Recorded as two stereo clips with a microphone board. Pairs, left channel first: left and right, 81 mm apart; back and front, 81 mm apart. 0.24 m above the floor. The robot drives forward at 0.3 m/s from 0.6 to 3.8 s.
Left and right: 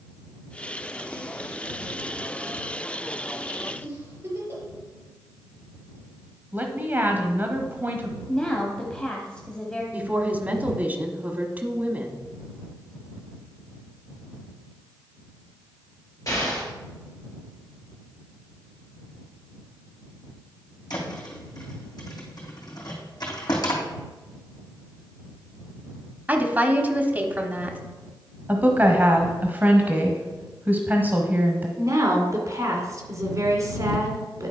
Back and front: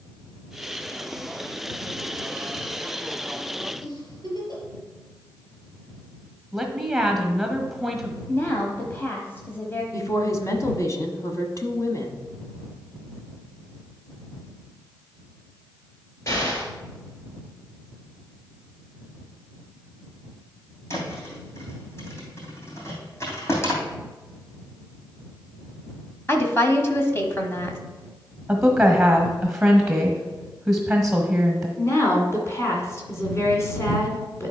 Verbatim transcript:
Let me add another point of before his mental vision hovered two women. I defy you to escape from that. A book I have, a friend gave, whose pencil here and there. Now the past is a very sad but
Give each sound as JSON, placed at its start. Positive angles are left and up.
{"t": 3.8, "sound": "a giggle", "azimuth_deg": -150, "distance_m": 4.0}
{"t": 6.5, "sound": "a woman speaking", "azimuth_deg": -85, "distance_m": 1.2}
{"t": 8.3, "sound": "a woman speaking", "azimuth_deg": 155, "distance_m": 1.1}
{"t": 9.9, "sound": "a woman speaking", "azimuth_deg": -155, "distance_m": 1.3}
{"t": 16.3, "sound": "an explosion", "azimuth_deg": 135, "distance_m": 3.5}
{"t": 20.9, "sound": "a thud", "azimuth_deg": 125, "distance_m": 3.0}
{"t": 26.3, "sound": "a woman speaking", "azimuth_deg": -145, "distance_m": 1.2}
{"t": 28.5, "sound": "a woman speaking", "azimuth_deg": -80, "distance_m": 1.2}
{"t": 31.8, "sound": "a woman speaking", "azimuth_deg": -130, "distance_m": 2.0}